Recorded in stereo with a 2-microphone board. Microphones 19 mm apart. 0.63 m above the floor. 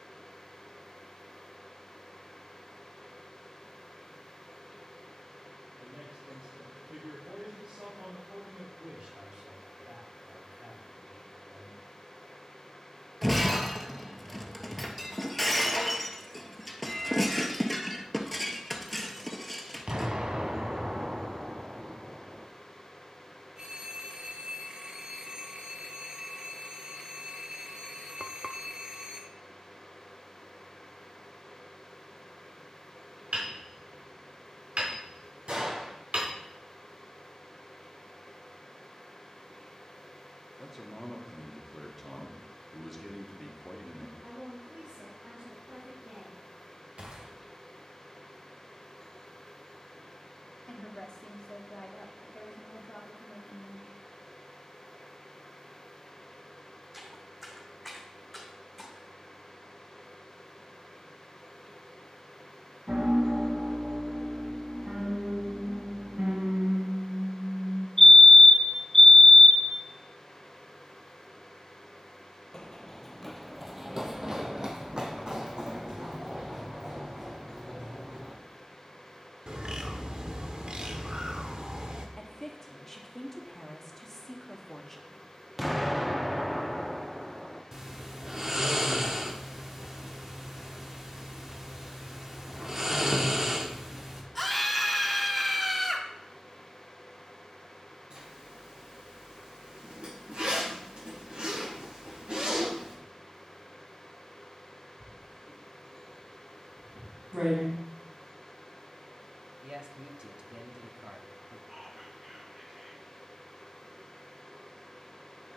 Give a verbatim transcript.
next instance, figure poised itself on the holding of wish ourselves back our path. That's a monoclone, declared Tom, who was getting to be quite an... I will increase it until perfect day. And her breast seemed so dried up that there was no drop of milk in them. She came to Paris to seek her fortune. Raven. He asked me to get into the car.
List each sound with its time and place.
5.8 s a man speaking: 75° right (ahead or behind), 3 m
8.8 s a man speaking: 60° right (ahead or behind), 1.9 m
13.2 s breaking glass: centre (ahead or behind), 1.0 m
19.9 s an explosion: 70° right (ahead or behind), 1.2 m
23.6 s a phone ringing: 35° right (ahead or behind), 1.3 m
28.2 s frying: 25° right (ahead or behind), 0.5 m
33.3 s hammering: 75° right (ahead or behind), 3.5 m
35.5 s a gunshot: 70° right (ahead or behind), 3.5 m
40.6 s a man speaking: 5° left (ahead or behind), 1.1 m
44.2 s a woman speaking: 80° right, 3.5 m
47.0 s a gunshot: 65° right (ahead or behind), 1.7 m
50.7 s a woman speaking: 45° left (ahead or behind), 1.3 m
56.9 s footsteps: 10° right (ahead or behind), 1.6 m; by 59.1 s 5° right (ahead or behind), 3 m
62.9 s a piano: 70° right (ahead or behind), 1.7 m
68.0 s a fire alarm: 15° left (ahead or behind), 1.6 m
72.5 s running footsteps: 35° left (ahead or behind), 0.9 m; by 78.3 s 55° right (ahead or behind), 3.5 m
79.5 s a bird: 50° right (ahead or behind), 0.8 m
82.2 s a woman speaking: 15° left (ahead or behind), 1.0 m
85.6 s an explosion: centre (ahead or behind), 1.0 m
87.7 s snoring: 25° right (ahead or behind), 1.2 m
94.3 s a scream: centre (ahead or behind), 1.6 m
98.1 s a zipper: 70° right (ahead or behind), 4.5 m
105.0 s writing: 60° right (ahead or behind), 2.5 m
109.6 s a man speaking: 45° right (ahead or behind), 1.0 m
111.7 s whispering: 30° right (ahead or behind), 3.5 m